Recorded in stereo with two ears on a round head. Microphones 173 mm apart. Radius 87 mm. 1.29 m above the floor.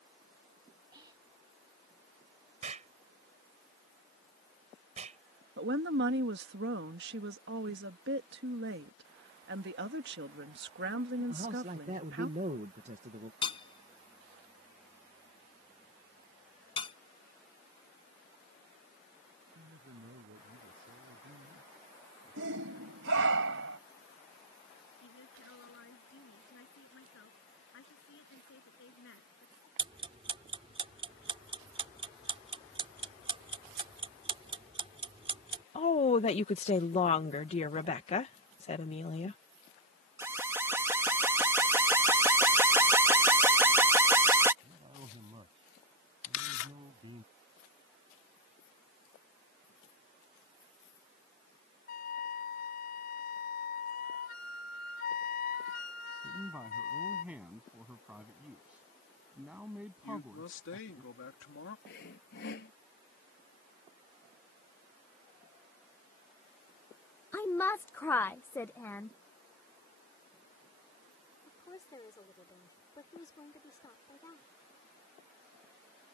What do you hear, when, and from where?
0.9 s whispering: 20° right (ahead or behind)
2.6 s an explosion: 35° right (ahead or behind)
5.6 s a woman speaking: 55° right (ahead or behind)
11.3 s a man speaking: 35° right (ahead or behind)
13.4 s hammering: 25° left (ahead or behind)
19.6 s a man speaking: 55° right (ahead or behind)
22.4 s a shout: 70° right (ahead or behind)
25.0 s a woman speaking: 65° left (ahead or behind)
29.8 s ticking: 30° right (ahead or behind)
35.8 s a woman speaking: 35° left (ahead or behind)
40.2 s an alarm: 15° right (ahead or behind)
44.6 s a man speaking: 25° right (ahead or behind)
46.2 s a camera shutter: 75° left (ahead or behind)
51.9 s a flute: 50° left (ahead or behind)
56.2 s a man speaking: 5° right (ahead or behind)
60.0 s a man speaking: 70° left (ahead or behind)
61.9 s sawing: 50° left (ahead or behind)
67.3 s a woman speaking: 10° left (ahead or behind)
71.5 s a woman speaking: 20° left (ahead or behind)